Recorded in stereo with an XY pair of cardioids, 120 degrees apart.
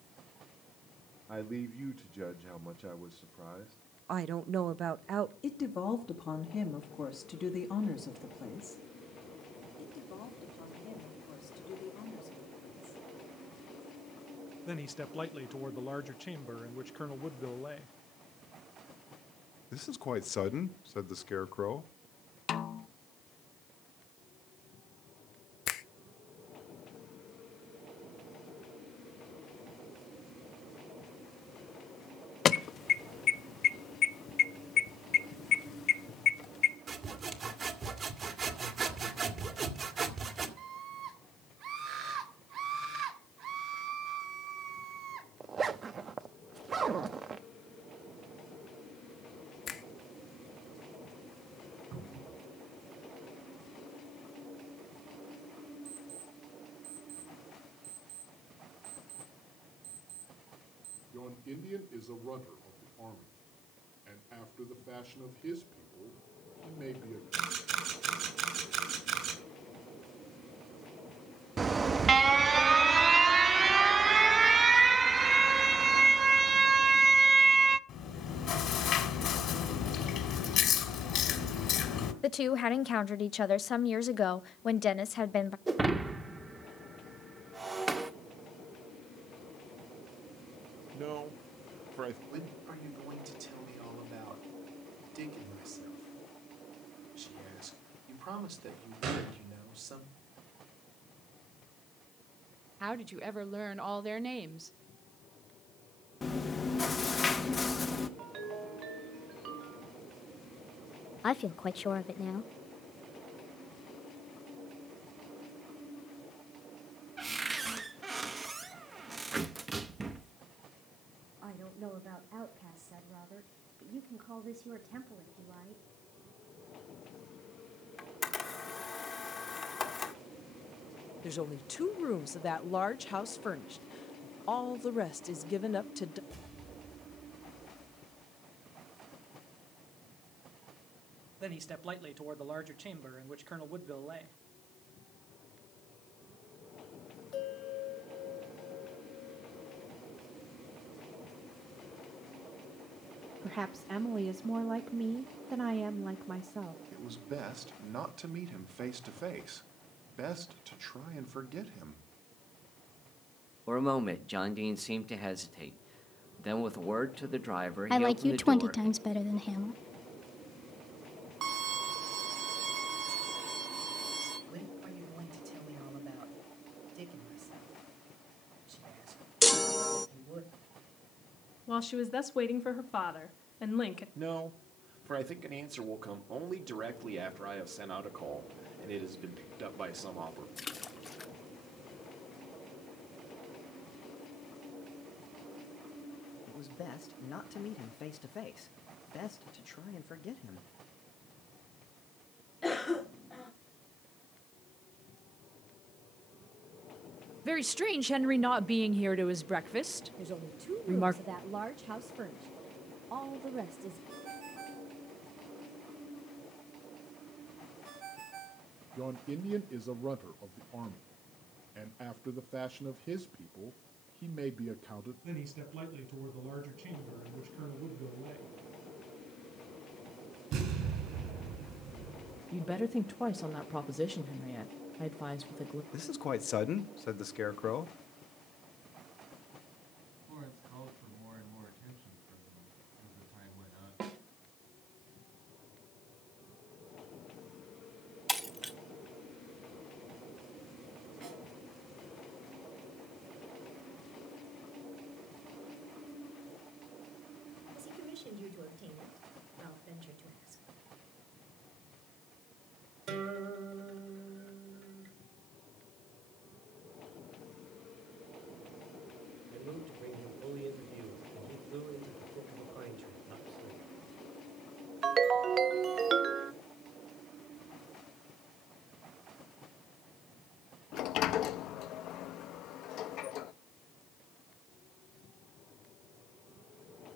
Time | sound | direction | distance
1.3 | a man speaking | 25° right | 1.1 m
4.1 | a woman speaking | 55° right | 0.7 m
5.4 | a woman speaking | 40° left | 1.7 m
9.8 | a woman speaking | 70° left | 2.5 m
14.7 | a man speaking | 10° left | 0.6 m
19.7 | a man speaking | 50° left | 0.9 m
22.5 | a snare drum | 50° left | 0.6 m
25.7 | a finger snap | 65° left | 0.6 m
32.5 | an alarm | 50° left | 1.1 m
36.9 | sawing | 40° right | 2 m
40.6 | a scream | 65° right | 5.5 m
45.4 | a zipper | 40° right | 0.8 m
49.7 | a finger snap | 40° left | 1.8 m
51.9 | a cupboard door | 65° right | 5 m
55.9 | an alarm clock | 70° right | 4.5 m
61.1 | a man speaking | 35° right | 2 m
67.3 | a camera shutter | 65° right | 5 m
71.6 | an alarm | 30° right | 0.7 m
77.9 | chewing | 60° left | 2.5 m
82.2 | a woman speaking | 50° left | 0.7 m
85.7 | breaking glass | 25° right | 1.3 m
90.9 | a man speaking | 60° right | 0.7 m
92.3 | a man speaking | 70° right | 3.5 m
99.0 | a gunshot | 70° right | 5.5 m
102.8 | a woman speaking | 25° right | 1.0 m
106.2 | chewing | 25° left | 1.3 m
108.2 | a ringtone | 65° right | 4.5 m
111.2 | a woman speaking | 35° left | 0.5 m
117.2 | a cupboard door | 25° right | 0.9 m
121.4 | a woman speaking | 50° right | 2.0 m
128.0 | a camera shutter | 30° left | 1.7 m
131.2 | a woman speaking | 35° left | 0.6 m
136.3 | an explosion | 20° right | 2 m
141.4 | a man speaking | 45° right | 1.8 m
147.3 | a bell | 60° left | 2.5 m
153.4 | a woman speaking | 30° right | 0.9 m
156.9 | a man speaking | 55° right | 1.9 m
163.7 | a man speaking | 5° right | 1.3 m
167.9 | a woman speaking | 10° left | 0.5 m
171.4 | a violin | 60° right | 3 m
174.5 | a man speaking | 65° right | 4 m
179.4 | a chime | straight ahead | 0.6 m
181.7 | a woman speaking | 35° left | 1.6 m
184.2 | a man speaking | 55° right | 1.7 m
190.6 | a splash | 25° left | 1.2 m
196.5 | a man speaking | 55° left | 1.0 m
202.6 | a cough | 15° left | 1.7 m
207.4 | a woman speaking | 15° right | 0.6 m
210.2 | a woman speaking | 40° right | 0.7 m
214.1 | a ringtone | 70° right | 4.5 m
219.0 | a man speaking | 35° right | 0.9 m
225.2 | a man speaking | 70° right | 8 m
230.5 | an explosion | 70° right | 7 m
232.5 | a woman speaking | straight ahead | 1.0 m
235.9 | a man speaking | 55° left | 1.2 m
240.3 | a man speaking | 70° right | 6.5 m
244.0 | a snare drum | 50° right | 2 m
248.3 | breaking glass | 5° right | 1.5 m
251.2 | a snare drum | 60° right | 4.5 m
257.7 | a woman speaking | 60° right | 4.5 m
263.1 | a guitar | 65° right | 4.5 m
269.5 | a man speaking | 65° right | 4 m
275.0 | a ringtone | 40° right | 0.6 m
280.9 | a sliding door | 70° left | 0.7 m